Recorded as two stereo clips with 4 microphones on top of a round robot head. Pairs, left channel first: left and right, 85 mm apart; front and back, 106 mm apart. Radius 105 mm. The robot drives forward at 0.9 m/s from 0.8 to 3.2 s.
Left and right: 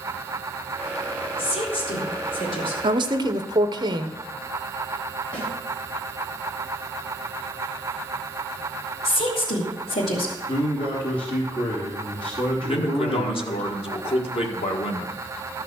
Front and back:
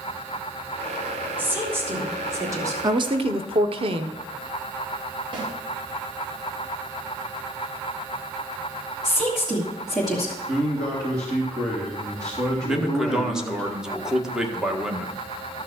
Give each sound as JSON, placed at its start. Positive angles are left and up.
{"t": 1.4, "sound": "a woman speaking", "azimuth_deg": 110, "distance_m": 4.5}
{"t": 2.8, "sound": "a woman speaking", "azimuth_deg": -115, "distance_m": 0.6}
{"t": 5.3, "sound": "a snare drum", "azimuth_deg": 140, "distance_m": 5.5}
{"t": 9.0, "sound": "a woman speaking", "azimuth_deg": 90, "distance_m": 2.5}
{"t": 10.5, "sound": "a man speaking", "azimuth_deg": 125, "distance_m": 3.0}
{"t": 12.6, "sound": "a man speaking", "azimuth_deg": 100, "distance_m": 1.7}